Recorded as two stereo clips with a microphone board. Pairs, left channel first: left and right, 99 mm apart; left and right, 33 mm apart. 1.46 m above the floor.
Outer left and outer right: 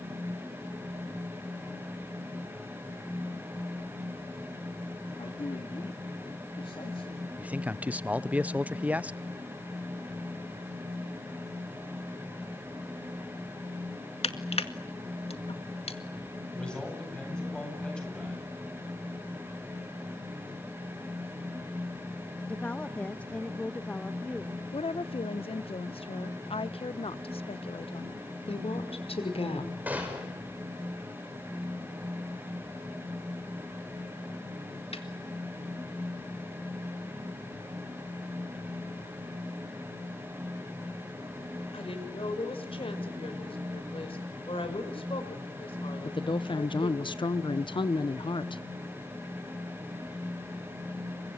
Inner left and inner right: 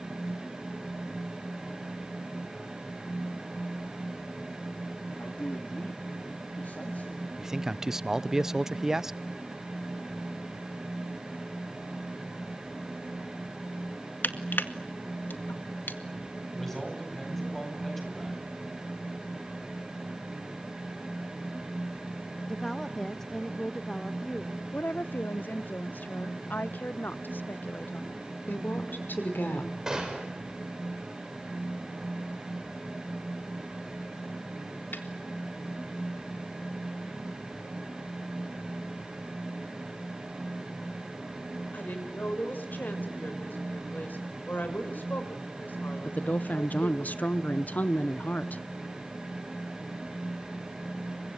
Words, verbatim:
You think I'm too small to be a soldier? He asked. Result depends upon the petrol bag. Develop it, and it will develop you. Whatever feelings influenced her, I cared not to speculate on it. We walked to the gap. But the Dauphin John was stronger in tongue than in heart.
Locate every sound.
5.2 s a man speaking: 60° left (ahead or behind), 2 m
7.4 s a man speaking: 15° right (ahead or behind), 0.7 m
14.2 s crushing: 75° left (ahead or behind), 2 m
16.5 s a man speaking: 10° left (ahead or behind), 10 m
22.5 s a woman speaking: 15° left (ahead or behind), 1.4 m
24.7 s a woman speaking: 70° left (ahead or behind), 1.0 m
28.5 s a woman speaking: 75° left (ahead or behind), 5 m
29.9 s a gunshot: 15° right (ahead or behind), 6.5 m
34.9 s a snare drum: 80° left, 3 m
41.7 s a woman speaking: 65° left (ahead or behind), 6 m
46.0 s a woman speaking: 55° left (ahead or behind), 0.8 m